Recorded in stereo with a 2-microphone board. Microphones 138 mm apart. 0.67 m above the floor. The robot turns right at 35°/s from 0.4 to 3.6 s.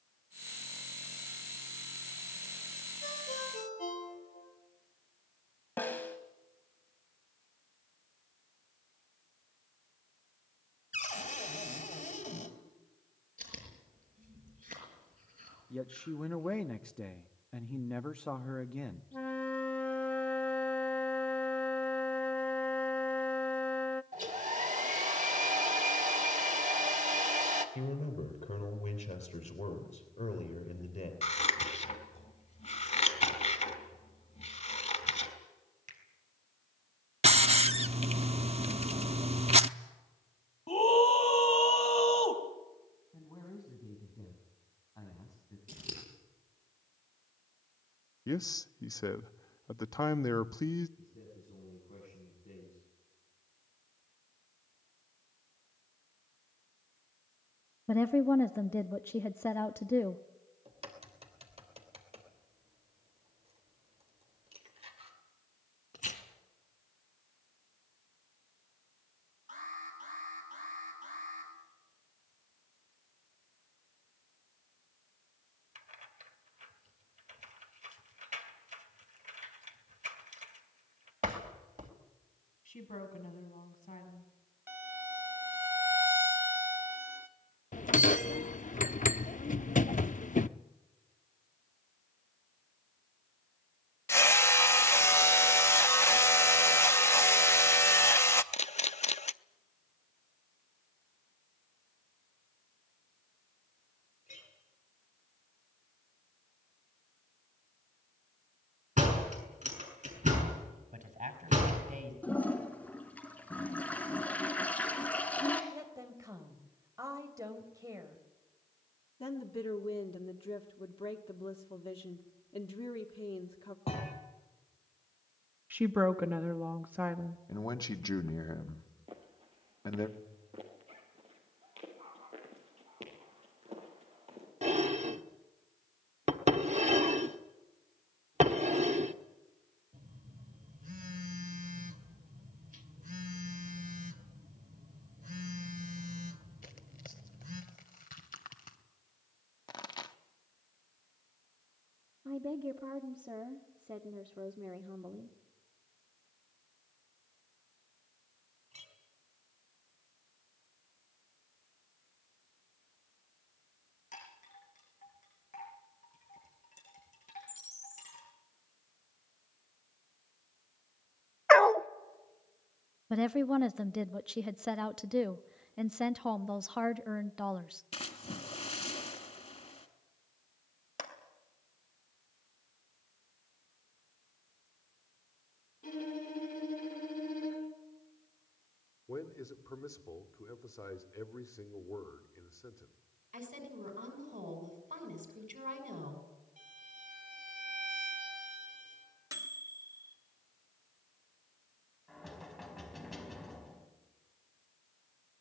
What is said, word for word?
Yet she went away next day, and he never saw her again. He remembered Colonel Winchester's words earlier in the day. And where is the David dead? I asked bitterly. Yes, he said. At the time they were pleased. His death is only a question of days. But every one of them did what she had set out to do. She broke another long silence. But if after many days... Let them come. I don't care. Then the bitter wind and the drift would break the blissful vision, and dreary pains cover... She broke another long silence. And when she drew near him, and there... I beg your pardon, sir, said Nurse Rosemary humbly. But every one of them did what she had set out to do, and sent home those hard-earned dollars. When is it permissible to emphasize every single word in a sentence? I said you were on the whole the finest creature I know.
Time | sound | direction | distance
3.0 | a ringtone | 55° left (ahead or behind) | 9 m
5.8 | a snare drum | 15° left (ahead or behind) | 3 m
10.9 | a cupboard door | 65° left (ahead or behind) | 3 m
13.4 | chewing | 85° right | 6.5 m
15.7 | a man speaking | 5° left (ahead or behind) | 0.6 m
19.1 | a flute | 10° left (ahead or behind) | 0.5 m
24.1 | a hair dryer | 65° right (ahead or behind) | 2.5 m
27.8 | a man speaking | 60° left (ahead or behind) | 3 m
31.2 | scissors | 55° left (ahead or behind) | 3 m
35.9 | a finger snap | 65° right (ahead or behind) | 4.5 m
37.2 | a hiss | 50° right (ahead or behind) | 0.6 m
40.7 | a scream | 55° left (ahead or behind) | 4 m
43.1 | a man speaking | 25° left (ahead or behind) | 4 m
45.7 | scissors | 80° right | 8.5 m
48.3 | a man speaking | 25° left (ahead or behind) | 0.5 m
51.0 | a man speaking | 65° left (ahead or behind) | 6.5 m
57.9 | a woman speaking | 20° left (ahead or behind) | 0.7 m
60.6 | a crack | 45° right (ahead or behind) | 3 m
65.9 | tearing paper | 65° left (ahead or behind) | 2.5 m
69.5 | an alarm | 80° right | 9.5 m
75.8 | keys jangling | 65° right (ahead or behind) | 2 m
81.2 | a door slam | 70° right (ahead or behind) | 3 m
82.7 | a woman speaking | 70° left (ahead or behind) | 5 m
84.7 | a violin | 15° right (ahead or behind) | 1.3 m
87.7 | a bell | 70° left (ahead or behind) | 0.6 m
94.1 | hammering | 20° left (ahead or behind) | 0.6 m
98.5 | a camera shutter | 55° left (ahead or behind) | 0.5 m
104.3 | a clink | 65° left (ahead or behind) | 8 m
109.0 | a door slam | 60° right (ahead or behind) | 7 m
110.9 | a man speaking | 70° right (ahead or behind) | 5 m
112.2 | a toilet flushing | 10° left (ahead or behind) | 3 m
115.7 | a woman speaking | 25° right (ahead or behind) | 3.5 m
119.2 | a woman speaking | 40° left (ahead or behind) | 1.6 m
123.9 | a thud | 50° left (ahead or behind) | 8 m
125.7 | a woman speaking | 15° right (ahead or behind) | 1.0 m
127.5 | a man speaking | 30° left (ahead or behind) | 1.3 m
129.1 | footsteps | 40° right (ahead or behind) | 3.5 m
134.6 | dishes clattering | 55° right (ahead or behind) | 1.1 m
139.9 | a phone buzzing | 75° right (ahead or behind) | 2 m
146.6 | tearing paper | 85° left | 1.9 m
149.7 | a pop | 30° left (ahead or behind) | 0.8 m
152.2 | a woman speaking | 30° right (ahead or behind) | 1.2 m
158.7 | a clink | 55° right (ahead or behind) | 3.5 m
164.1 | a chime | 70° left (ahead or behind) | 9 m
167.5 | a bird | 55° left (ahead or behind) | 7.5 m
171.5 | a dog barking | 5° left (ahead or behind) | 0.5 m
173.1 | a woman speaking | 5° right (ahead or behind) | 0.6 m
177.9 | a splash | 50° left (ahead or behind) | 1.8 m
181.0 | a clap | 70° left (ahead or behind) | 2.5 m
185.8 | a violin | 85° left | 8.5 m
189.1 | a man speaking | 25° left (ahead or behind) | 1.9 m
193.3 | a woman speaking | 75° right (ahead or behind) | 6 m
196.6 | a violin | 80° right | 6 m
199.3 | a microwave | 25° right (ahead or behind) | 1.9 m
202.1 | knocking | centre (ahead or behind) | 5 m